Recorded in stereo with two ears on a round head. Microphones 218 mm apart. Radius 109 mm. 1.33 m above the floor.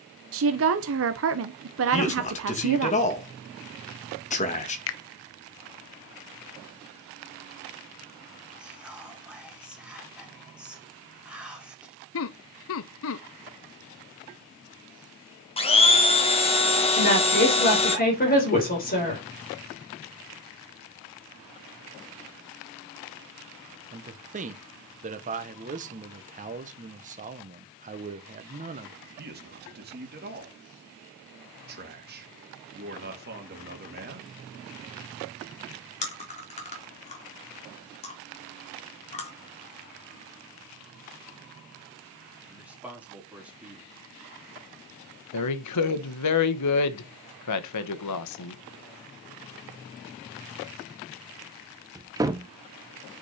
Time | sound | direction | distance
0.3 | a woman speaking | 55° right (ahead or behind) | 0.8 m
1.9 | a man speaking | 30° left (ahead or behind) | 2 m
4.9 | a finger snap | 60° left (ahead or behind) | 1.0 m
8.6 | whispering | 5° right (ahead or behind) | 3 m
12.1 | laughter | 55° left (ahead or behind) | 0.7 m
15.6 | a blender | 25° left (ahead or behind) | 1.8 m
17.0 | a woman speaking | 35° left (ahead or behind) | 4.5 m
23.9 | a man speaking | 30° right (ahead or behind) | 1.1 m
29.2 | a man speaking | 40° right (ahead or behind) | 2 m
36.0 | chewing | 30° left (ahead or behind) | 3.5 m
42.5 | a man speaking | 5° right (ahead or behind) | 4 m
45.3 | a woman speaking | 70° left (ahead or behind) | 1.1 m
52.0 | a cupboard door | 15° right (ahead or behind) | 0.7 m